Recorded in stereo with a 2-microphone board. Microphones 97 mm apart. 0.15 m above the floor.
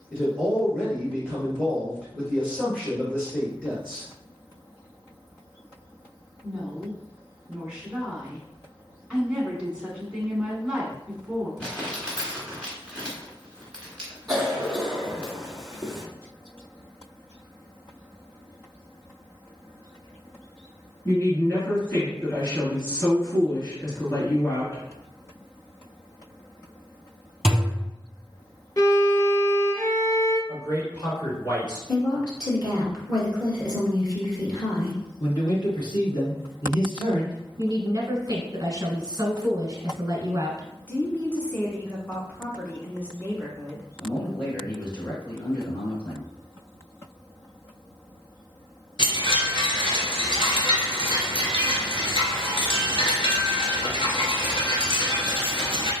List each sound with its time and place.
0.1 s a man speaking: 20° left (ahead or behind), 1.9 m
6.4 s a woman speaking: 10° right (ahead or behind), 1.3 m
11.6 s crumpling: 10° left (ahead or behind), 2.0 m
14.3 s a cough: centre (ahead or behind), 1.0 m
21.1 s a woman speaking: 30° left (ahead or behind), 1.9 m
27.4 s a thud: 10° left (ahead or behind), 1.8 m
28.8 s a violin: 40° left (ahead or behind), 0.8 m
30.5 s a man speaking: 45° left (ahead or behind), 2 m
31.9 s a woman speaking: 45° left (ahead or behind), 1.9 m
35.2 s a man speaking: 50° left (ahead or behind), 1.6 m
37.6 s a woman speaking: 40° right (ahead or behind), 1.5 m
40.9 s a woman speaking: 15° left (ahead or behind), 1.0 m
44.0 s a man speaking: 35° left (ahead or behind), 1.8 m
49.0 s a chime: 65° left (ahead or behind), 0.9 m